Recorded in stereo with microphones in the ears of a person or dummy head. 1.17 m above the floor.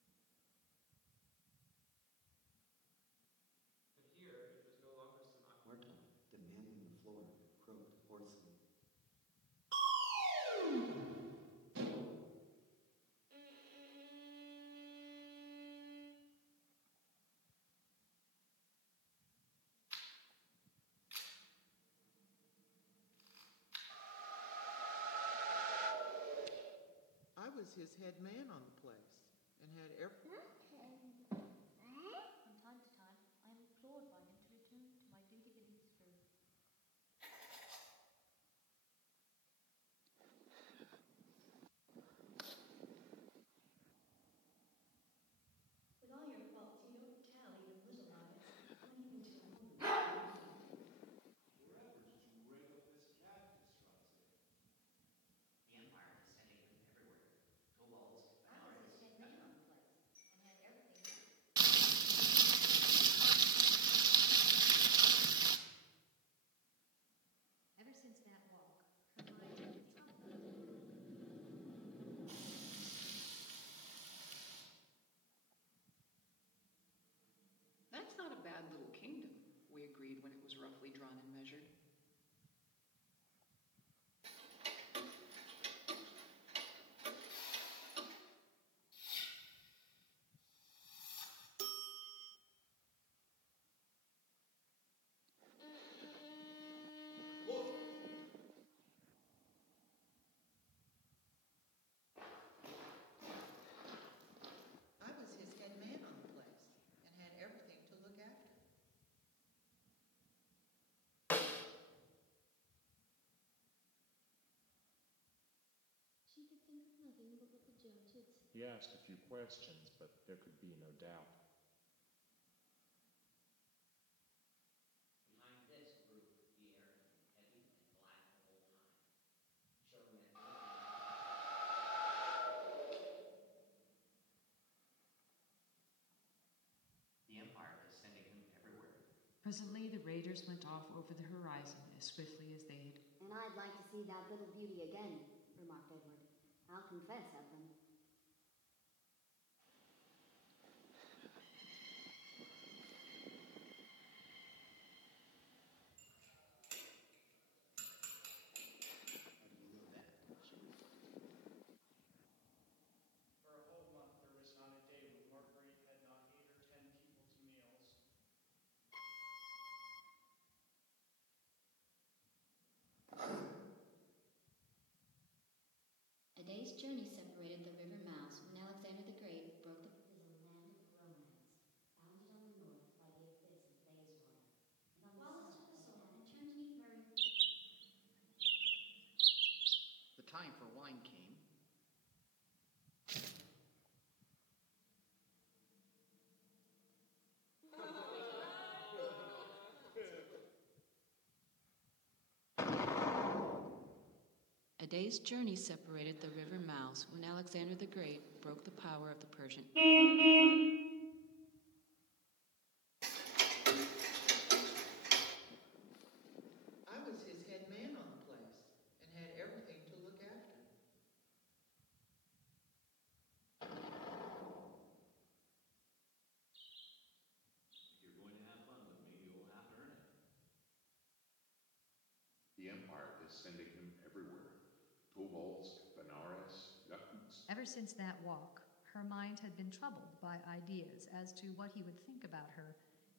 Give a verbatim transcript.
But here it was no longer some awkward time. The man on the floor croaked hoarsely. I was his head man on the place, and had every... From time to time, I am implored by him to return to my duty in Eastern. With all your faults, you don't tell even little about it. Not even to home. Wherever did you rig up this cactus, Strassi? The Empire is sending them everywhere. Kobolds, I was his head man on the place, and had everything. Ever since that walk, her mind had been troubled. That's not a bad little kingdom, we agreed when it was roughly drawn and measured. Everything to look after. She could think of nothing but what the judge had said. He asked a few questions, but there could be no doubt. Behind this group, the air had been heavy and black the whole time, showing that the Empire was sending him everywhere. Presently, the raiders went off over the horizon as swiftly as they had. And I'd like to see that little beauty again, remarked Edward. I'll confess, Evelyn. For a whole month, there was not a day when Marguerite had not eight or ten people to meals. A day's journey separated the river mouths when Alexander the Great broke the... It is a land of romance, bounded on the north by the abyss of Bayswater. And Wallace took the sword and turned to meet Murray. The time for wine came. A day's journey separated the river mouths when Alexander the Great broke the power of the Persian. I was his head man on the place and had everything to look after. If you're going to have fun with me, you'll have to earn it. The Empire is sending him everywhere. Kobolds, Benares, Yakuts. Ever since that walk, her mind had been troubled by ideas as to what he would think about her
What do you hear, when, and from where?
4.0 s a man speaking: 25° right (ahead or behind), 5.5 m; by 5.5 s 15° right (ahead or behind), 4.5 m
5.6 s a man speaking: 30° right (ahead or behind), 2 m
9.7 s crushing: 70° right (ahead or behind), 2 m
13.3 s a violin: 50° right (ahead or behind), 0.9 m
19.9 s a camera shutter: 15° right (ahead or behind), 3.5 m
23.9 s a whoosh: 50° right (ahead or behind), 1.3 m
27.4 s a woman speaking: 60° left (ahead or behind), 0.5 m
30.2 s a child speaking: 20° right (ahead or behind), 0.6 m
32.5 s a woman speaking: 10° right (ahead or behind), 1.8 m
37.2 s writing: 10° right (ahead or behind), 2 m
42.4 s writing: 5° right (ahead or behind), 1.2 m
46.0 s a woman speaking: 40° right (ahead or behind), 6 m
49.8 s a dog barking: 20° right (ahead or behind), 5.5 m
51.6 s a man speaking: 55° right (ahead or behind), 3.5 m
55.7 s a man speaking: 45° right (ahead or behind), 6.5 m
58.5 s a woman speaking: 40° right (ahead or behind), 5 m
60.1 s a bicycle bell: 25° right (ahead or behind), 8 m
61.6 s crumpling: 25° right (ahead or behind), 0.8 m
67.8 s a woman speaking: 75° right (ahead or behind), 1.9 m
69.2 s a sliding door: centre (ahead or behind), 0.6 m
72.3 s frying: 30° right (ahead or behind), 3 m
77.9 s a woman speaking: 5° left (ahead or behind), 2 m
84.2 s ticking: 25° right (ahead or behind), 0.7 m
87.3 s a whoosh: 25° left (ahead or behind), 3 m
91.6 s a bell: 75° right (ahead or behind), 0.5 m
95.6 s a violin: 15° left (ahead or behind), 0.7 m
97.5 s a shout: 5° left (ahead or behind), 3.5 m
102.2 s footsteps: 10° right (ahead or behind), 5.5 m; by 104.8 s 45° right (ahead or behind), 3 m
105.0 s a woman speaking: 65° right (ahead or behind), 2.5 m
111.3 s a snare drum: 10° left (ahead or behind), 0.8 m
116.3 s a woman speaking: 25° right (ahead or behind), 1.7 m
118.5 s a man speaking: 25° right (ahead or behind), 0.6 m
125.2 s a man speaking: centre (ahead or behind), 6.5 m
130.3 s a whoosh: centre (ahead or behind), 7 m
137.3 s a man speaking: 20° right (ahead or behind), 3 m
139.4 s a woman speaking: 65° left (ahead or behind), 0.8 m
143.2 s a woman speaking: 15° right (ahead or behind), 1.0 m
149.6 s a bird: 45° right (ahead or behind), 6.5 m
156.0 s a bicycle bell: 75° right (ahead or behind), 4.5 m
159.4 s a man speaking: 30° right (ahead or behind), 2.5 m
163.4 s a man speaking: 25° right (ahead or behind), 6 m
168.9 s a violin: 15° left (ahead or behind), 0.9 m
173.1 s writing: 35° right (ahead or behind), 2.0 m
176.4 s a woman speaking: 35° right (ahead or behind), 2 m
180.1 s a woman speaking: 55° right (ahead or behind), 4 m
185.2 s a woman speaking: 75° right (ahead or behind), 4 m
187.2 s a bird: 60° right (ahead or behind), 0.9 m
190.2 s a man speaking: 15° right (ahead or behind), 1.3 m
193.1 s tearing paper: 55° right (ahead or behind), 0.9 m
197.6 s laughter: 20° left (ahead or behind), 0.7 m
202.6 s an explosion: 10° left (ahead or behind), 0.7 m
204.8 s a woman speaking: 80° right, 0.6 m
209.8 s a car horn: 15° right (ahead or behind), 2.5 m
213.0 s ticking: 50° right (ahead or behind), 0.7 m
216.9 s a woman speaking: centre (ahead or behind), 4 m
223.6 s an explosion: 20° left (ahead or behind), 1.2 m
226.5 s a bird: 30° right (ahead or behind), 2 m
227.9 s a man speaking: 20° right (ahead or behind), 2.5 m
232.6 s a man speaking: 5° right (ahead or behind), 2 m
237.5 s a woman speaking: 65° left (ahead or behind), 0.7 m